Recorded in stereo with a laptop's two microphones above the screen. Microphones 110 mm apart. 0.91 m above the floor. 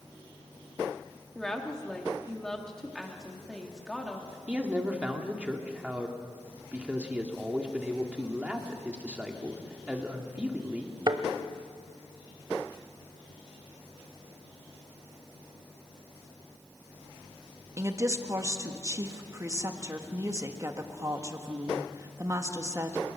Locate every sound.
1.4 s a woman speaking: 5° left (ahead or behind), 1.9 m
4.5 s a man speaking: 10° right (ahead or behind), 2 m
11.1 s a thud: 45° right (ahead or behind), 1.3 m
17.8 s a woman speaking: 30° right (ahead or behind), 1.3 m